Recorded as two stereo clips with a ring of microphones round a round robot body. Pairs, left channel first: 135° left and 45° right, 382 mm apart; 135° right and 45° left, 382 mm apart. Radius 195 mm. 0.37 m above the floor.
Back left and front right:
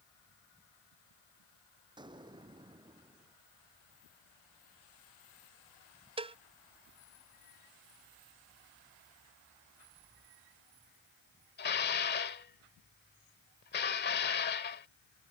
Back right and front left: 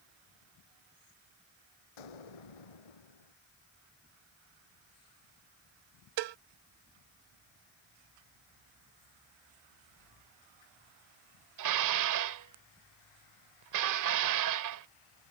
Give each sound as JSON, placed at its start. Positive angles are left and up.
{"t": 2.0, "sound": "an explosion", "azimuth_deg": -125}
{"t": 6.2, "sound": "a cowbell", "azimuth_deg": 30}
{"t": 11.6, "sound": "dishes clattering", "azimuth_deg": 75}